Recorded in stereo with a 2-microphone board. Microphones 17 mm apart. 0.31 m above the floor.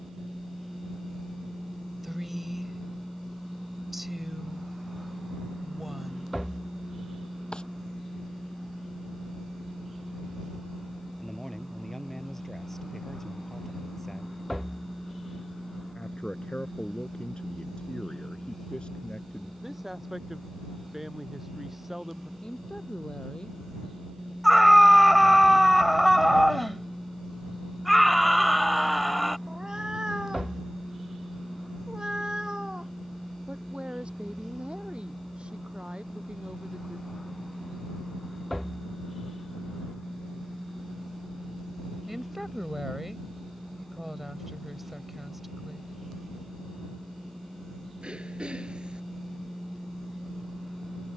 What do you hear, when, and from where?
2.0 s a woman speaking: 10° right (ahead or behind)
7.5 s a drawer: 60° left (ahead or behind)
11.2 s a man speaking: 20° left (ahead or behind)
15.9 s a man speaking: 75° left (ahead or behind)
19.6 s a man speaking: 20° right (ahead or behind)
22.4 s a woman speaking: 50° left (ahead or behind)
24.4 s a scream: centre (ahead or behind)
29.5 s a cat meowing: 50° right (ahead or behind)
33.5 s a woman speaking: 85° right
42.1 s a woman speaking: 10° right (ahead or behind)
48.0 s throat clearing: 75° right (ahead or behind)